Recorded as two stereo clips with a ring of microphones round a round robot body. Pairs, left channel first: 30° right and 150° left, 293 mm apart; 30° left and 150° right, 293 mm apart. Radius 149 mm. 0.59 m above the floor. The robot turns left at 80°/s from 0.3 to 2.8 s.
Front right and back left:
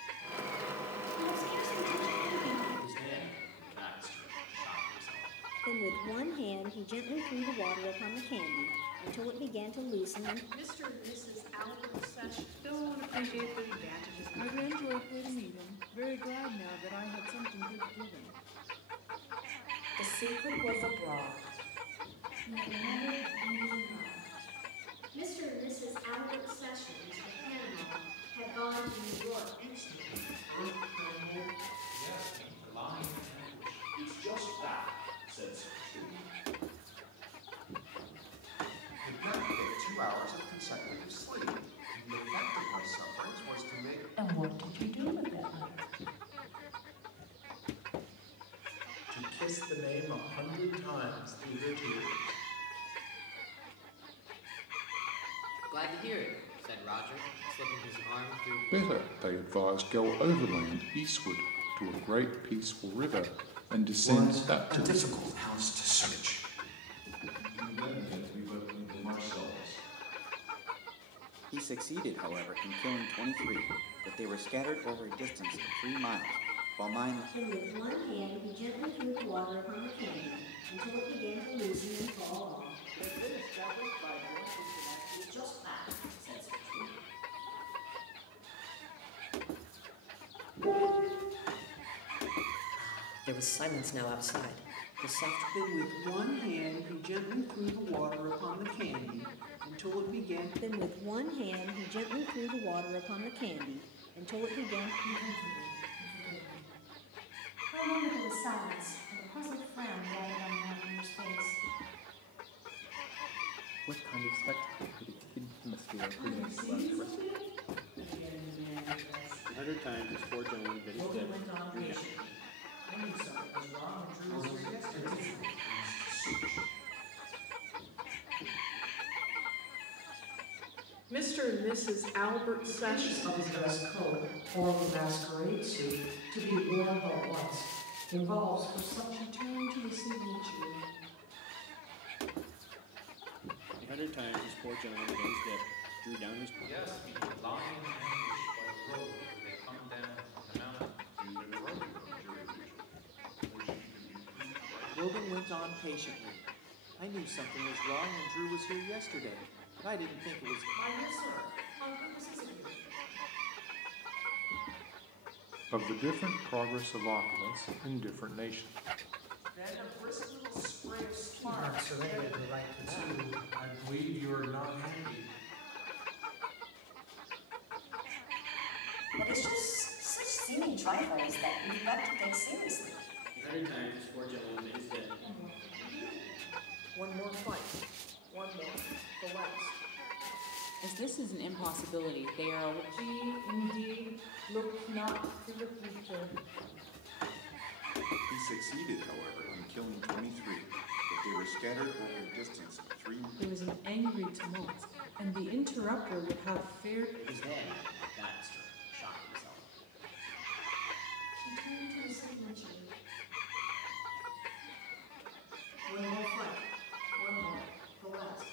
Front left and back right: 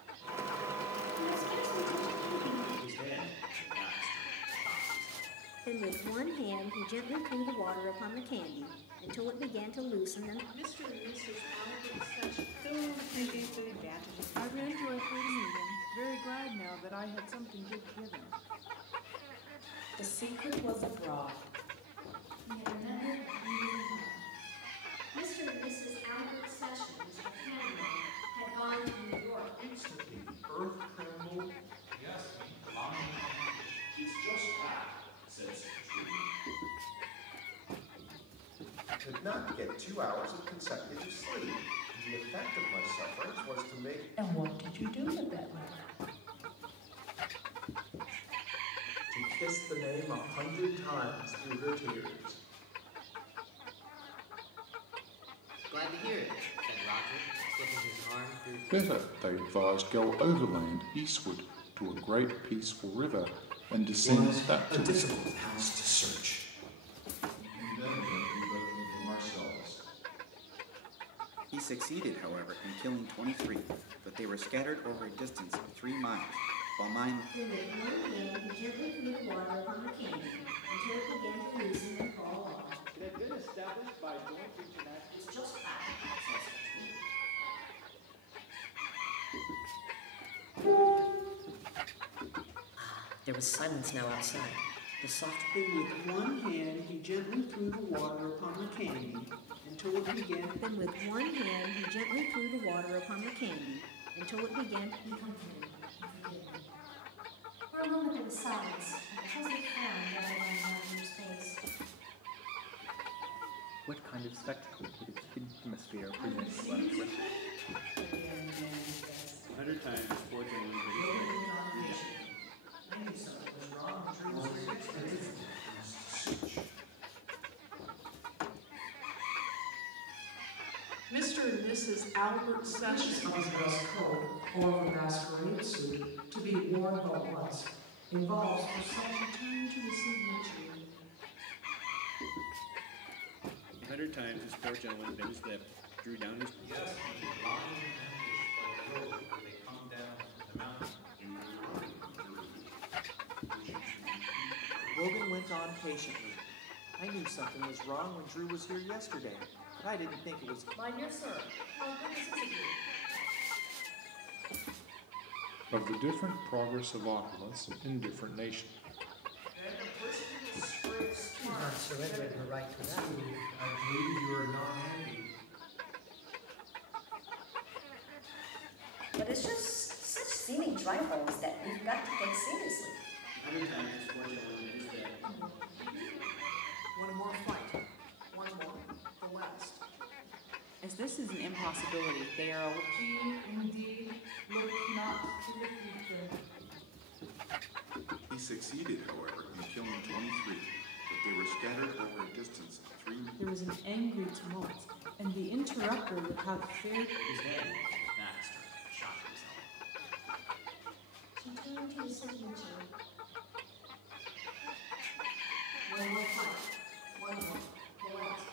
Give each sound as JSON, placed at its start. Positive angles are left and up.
{"t": 1.2, "sound": "a woman speaking", "azimuth_deg": -15, "distance_m": 3.5}
{"t": 2.7, "sound": "a man speaking", "azimuth_deg": -35, "distance_m": 2.0}
{"t": 5.7, "sound": "a woman speaking", "azimuth_deg": 20, "distance_m": 0.6}
{"t": 10.5, "sound": "a woman speaking", "azimuth_deg": 145, "distance_m": 1.8}
{"t": 12.6, "sound": "a woman speaking", "azimuth_deg": 95, "distance_m": 1.0}
{"t": 14.4, "sound": "a woman speaking", "azimuth_deg": -55, "distance_m": 0.6}
{"t": 20.0, "sound": "a woman speaking", "azimuth_deg": 95, "distance_m": 1.2}
{"t": 22.5, "sound": "a woman speaking", "azimuth_deg": -140, "distance_m": 7.0}
{"t": 25.1, "sound": "a woman speaking", "azimuth_deg": -170, "distance_m": 5.5}
{"t": 29.6, "sound": "a man speaking", "azimuth_deg": 115, "distance_m": 2.5}
{"t": 31.9, "sound": "a man speaking", "azimuth_deg": -140, "distance_m": 3.5}
{"t": 34.0, "sound": "a man speaking", "azimuth_deg": -140, "distance_m": 7.5}
{"t": 38.9, "sound": "a man speaking", "azimuth_deg": 130, "distance_m": 2.5}
{"t": 44.2, "sound": "a woman speaking", "azimuth_deg": -60, "distance_m": 2.5}
{"t": 49.1, "sound": "a man speaking", "azimuth_deg": -70, "distance_m": 2.5}
{"t": 55.7, "sound": "a man speaking", "azimuth_deg": -90, "distance_m": 1.6}
{"t": 58.7, "sound": "a man speaking", "azimuth_deg": 180, "distance_m": 0.6}
{"t": 64.0, "sound": "a man speaking", "azimuth_deg": 150, "distance_m": 2.0}
{"t": 67.4, "sound": "a man speaking", "azimuth_deg": 165, "distance_m": 6.0}
{"t": 71.5, "sound": "a man speaking", "azimuth_deg": -145, "distance_m": 0.6}
{"t": 77.3, "sound": "a woman speaking", "azimuth_deg": -170, "distance_m": 7.0}
{"t": 83.0, "sound": "a man speaking", "azimuth_deg": 145, "distance_m": 1.2}
{"t": 85.1, "sound": "a man speaking", "azimuth_deg": -165, "distance_m": 6.5}
{"t": 90.6, "sound": "a piano", "azimuth_deg": -160, "distance_m": 5.0}
{"t": 92.8, "sound": "a man speaking", "azimuth_deg": 10, "distance_m": 0.8}
{"t": 95.5, "sound": "a woman speaking", "azimuth_deg": 90, "distance_m": 1.5}
{"t": 100.6, "sound": "a woman speaking", "azimuth_deg": -150, "distance_m": 0.7}
{"t": 105.0, "sound": "a woman speaking", "azimuth_deg": -110, "distance_m": 4.0}
{"t": 107.7, "sound": "a woman speaking", "azimuth_deg": -125, "distance_m": 4.0}
{"t": 113.9, "sound": "a man speaking", "azimuth_deg": -70, "distance_m": 0.6}
{"t": 116.2, "sound": "a woman speaking", "azimuth_deg": -135, "distance_m": 6.0}
{"t": 119.5, "sound": "a man speaking", "azimuth_deg": -120, "distance_m": 1.0}
{"t": 121.0, "sound": "a man speaking", "azimuth_deg": -155, "distance_m": 7.5}
{"t": 124.3, "sound": "a man speaking", "azimuth_deg": 180, "distance_m": 7.5}
{"t": 131.1, "sound": "a woman speaking", "azimuth_deg": -125, "distance_m": 1.9}
{"t": 132.7, "sound": "a woman speaking", "azimuth_deg": 180, "distance_m": 7.5}
{"t": 139.1, "sound": "a woman speaking", "azimuth_deg": -125, "distance_m": 4.0}
{"t": 143.8, "sound": "a man speaking", "azimuth_deg": -160, "distance_m": 0.6}
{"t": 146.6, "sound": "a man speaking", "azimuth_deg": -95, "distance_m": 3.0}
{"t": 151.2, "sound": "a man speaking", "azimuth_deg": -125, "distance_m": 3.0}
{"t": 154.9, "sound": "a man speaking", "azimuth_deg": 90, "distance_m": 0.8}
{"t": 160.7, "sound": "a woman speaking", "azimuth_deg": 130, "distance_m": 3.0}
{"t": 165.7, "sound": "a man speaking", "azimuth_deg": -135, "distance_m": 0.6}
{"t": 169.6, "sound": "a woman speaking", "azimuth_deg": 160, "distance_m": 3.5}
{"t": 171.3, "sound": "a man speaking", "azimuth_deg": 115, "distance_m": 1.8}
{"t": 172.9, "sound": "a man speaking", "azimuth_deg": 150, "distance_m": 3.0}
{"t": 179.2, "sound": "a woman speaking", "azimuth_deg": -55, "distance_m": 2.5}
{"t": 183.3, "sound": "a man speaking", "azimuth_deg": 175, "distance_m": 5.5}
{"t": 185.2, "sound": "a woman speaking", "azimuth_deg": -155, "distance_m": 7.0}
{"t": 186.9, "sound": "a woman speaking", "azimuth_deg": -125, "distance_m": 2.0}
{"t": 190.8, "sound": "a woman speaking", "azimuth_deg": -75, "distance_m": 0.8}
{"t": 192.9, "sound": "a woman speaking", "azimuth_deg": -125, "distance_m": 1.8}
{"t": 198.3, "sound": "a man speaking", "azimuth_deg": -175, "distance_m": 1.2}
{"t": 203.4, "sound": "a woman speaking", "azimuth_deg": 150, "distance_m": 1.0}
{"t": 207.2, "sound": "a man speaking", "azimuth_deg": -140, "distance_m": 1.4}
{"t": 211.4, "sound": "a woman speaking", "azimuth_deg": 130, "distance_m": 3.5}
{"t": 215.9, "sound": "a woman speaking", "azimuth_deg": -130, "distance_m": 7.5}